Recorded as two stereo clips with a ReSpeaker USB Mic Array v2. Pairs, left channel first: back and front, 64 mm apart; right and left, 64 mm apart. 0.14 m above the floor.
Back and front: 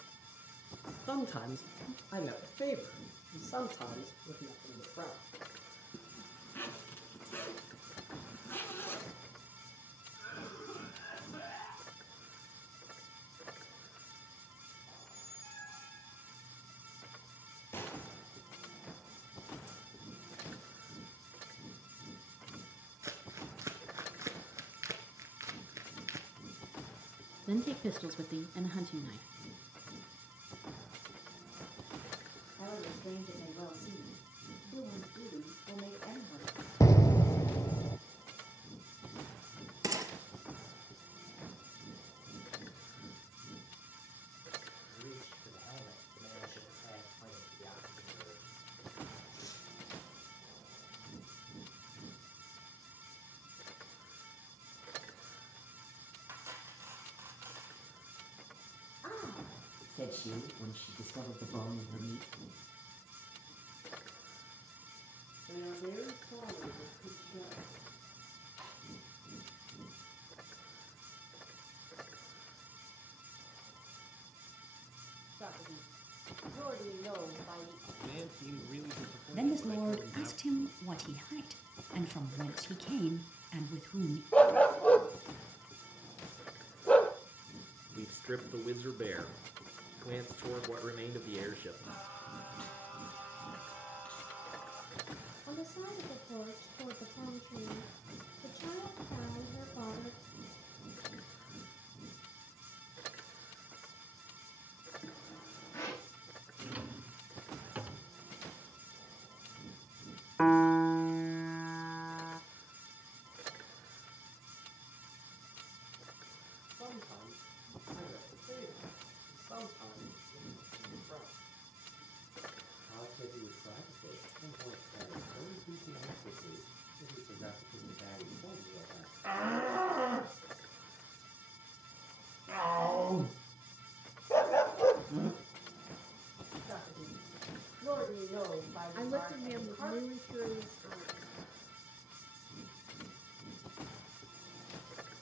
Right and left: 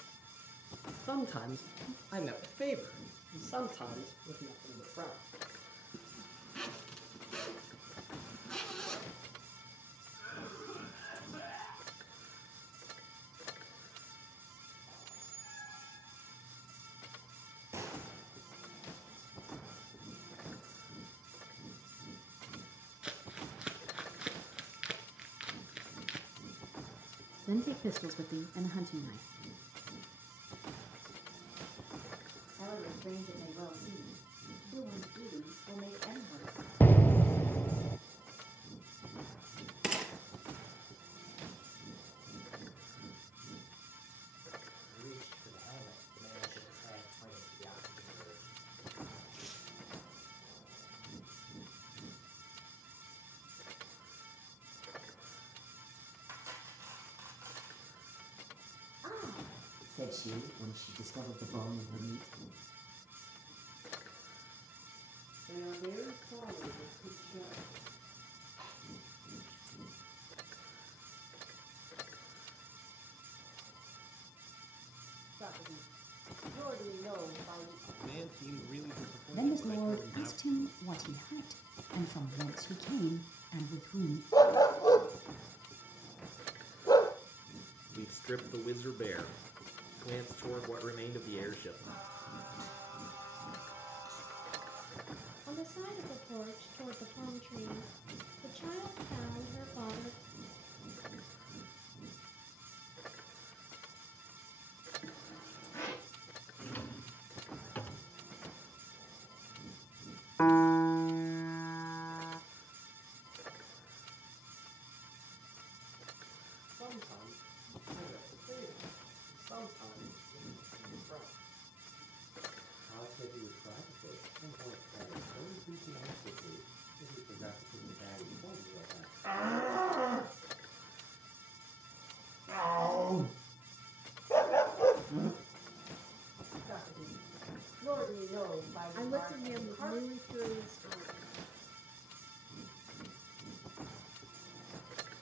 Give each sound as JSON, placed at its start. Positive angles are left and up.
{"t": 1.1, "sound": "a man speaking", "azimuth_deg": -130, "distance_m": 2.0}
{"t": 5.9, "sound": "a zipper", "azimuth_deg": -165, "distance_m": 1.9}
{"t": 10.2, "sound": "a cough", "azimuth_deg": -155, "distance_m": 8.0}
{"t": 14.9, "sound": "a squeak", "azimuth_deg": -165, "distance_m": 9.5}
{"t": 17.7, "sound": "a gunshot", "azimuth_deg": 130, "distance_m": 3.5}
{"t": 23.0, "sound": "crumpling", "azimuth_deg": 15, "distance_m": 1.7}
{"t": 27.5, "sound": "a woman speaking", "azimuth_deg": 65, "distance_m": 1.9}
{"t": 32.6, "sound": "a woman speaking", "azimuth_deg": 165, "distance_m": 7.0}
{"t": 36.8, "sound": "an explosion", "azimuth_deg": -150, "distance_m": 0.7}
{"t": 39.8, "sound": "a gunshot", "azimuth_deg": 10, "distance_m": 2.5}
{"t": 44.9, "sound": "a man speaking", "azimuth_deg": -140, "distance_m": 7.0}
{"t": 49.3, "sound": "tearing paper", "azimuth_deg": 175, "distance_m": 3.5}
{"t": 56.3, "sound": "cutlery clinking", "azimuth_deg": 50, "distance_m": 2.5}
{"t": 59.0, "sound": "a man speaking", "azimuth_deg": 120, "distance_m": 5.0}
{"t": 65.5, "sound": "a woman speaking", "azimuth_deg": 160, "distance_m": 6.0}
{"t": 68.6, "sound": "a snare drum", "azimuth_deg": 80, "distance_m": 9.0}
{"t": 75.4, "sound": "a man speaking", "azimuth_deg": 80, "distance_m": 4.0}
{"t": 78.0, "sound": "a man speaking", "azimuth_deg": -40, "distance_m": 1.2}
{"t": 79.3, "sound": "a woman speaking", "azimuth_deg": -85, "distance_m": 2.5}
{"t": 84.3, "sound": "a dog barking", "azimuth_deg": -110, "distance_m": 1.2}
{"t": 88.0, "sound": "a man speaking", "azimuth_deg": -45, "distance_m": 2.0}
{"t": 91.8, "sound": "singing", "azimuth_deg": 110, "distance_m": 3.5}
{"t": 95.5, "sound": "a woman speaking", "azimuth_deg": -170, "distance_m": 3.0}
{"t": 99.1, "sound": "an explosion", "azimuth_deg": 165, "distance_m": 2.5}
{"t": 105.0, "sound": "a zipper", "azimuth_deg": -145, "distance_m": 8.0}
{"t": 106.6, "sound": "a drawer", "azimuth_deg": -45, "distance_m": 1.0}
{"t": 110.4, "sound": "a piano", "azimuth_deg": -90, "distance_m": 0.6}
{"t": 116.8, "sound": "a man speaking", "azimuth_deg": 80, "distance_m": 7.0}
{"t": 122.9, "sound": "a man speaking", "azimuth_deg": -165, "distance_m": 9.5}
{"t": 129.2, "sound": "a shout", "azimuth_deg": 55, "distance_m": 3.0}
{"t": 134.3, "sound": "a dog barking", "azimuth_deg": -135, "distance_m": 1.0}
{"t": 136.7, "sound": "a man speaking", "azimuth_deg": 60, "distance_m": 7.0}
{"t": 138.9, "sound": "a woman speaking", "azimuth_deg": 55, "distance_m": 2.0}